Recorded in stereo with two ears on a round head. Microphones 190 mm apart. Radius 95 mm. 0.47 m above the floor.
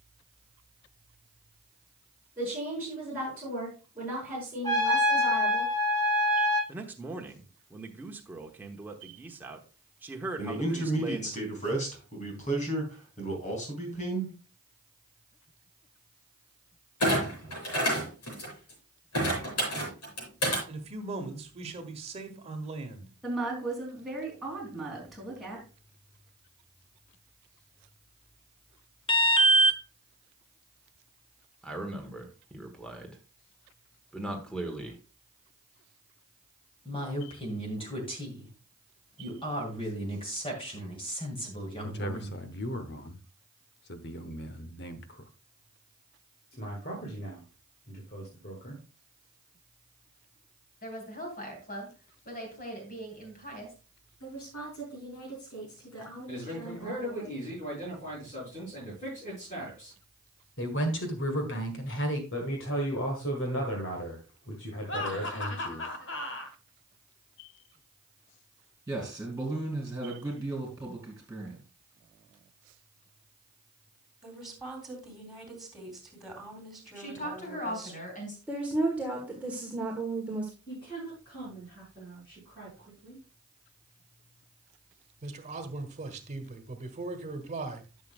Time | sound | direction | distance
2.4 | a woman speaking | 10° right (ahead or behind) | 5.5 m
4.6 | a trumpet | 20° left (ahead or behind) | 5.5 m
6.7 | a man speaking | 10° right (ahead or behind) | 1.0 m
10.4 | a man speaking | 35° left (ahead or behind) | 3.5 m
17.0 | a clunk | 85° left | 5 m
20.7 | a man speaking | 30° right (ahead or behind) | 1.6 m
23.2 | a woman speaking | centre (ahead or behind) | 4 m
29.1 | an alarm | 25° left (ahead or behind) | 0.7 m
31.6 | a man speaking | 5° left (ahead or behind) | 1.6 m
36.9 | a woman speaking | 25° left (ahead or behind) | 2 m
41.8 | a man speaking | 55° left (ahead or behind) | 1.0 m
46.5 | a man speaking | 45° left (ahead or behind) | 2.0 m
50.8 | a woman speaking | 45° left (ahead or behind) | 3 m
54.2 | a woman speaking | 80° left | 4 m
56.3 | a man speaking | 30° left (ahead or behind) | 7 m
60.6 | a woman speaking | 60° left (ahead or behind) | 1.9 m
62.3 | a man speaking | 65° left (ahead or behind) | 1.7 m
64.9 | laughter | 60° left (ahead or behind) | 1.5 m
68.9 | a man speaking | 10° right (ahead or behind) | 3 m
74.2 | a woman speaking | centre (ahead or behind) | 3.5 m
77.0 | a woman speaking | 40° left (ahead or behind) | 4 m
78.5 | a woman speaking | 5° right (ahead or behind) | 1.6 m
80.7 | a woman speaking | 20° left (ahead or behind) | 6 m
85.2 | a man speaking | 35° right (ahead or behind) | 1.4 m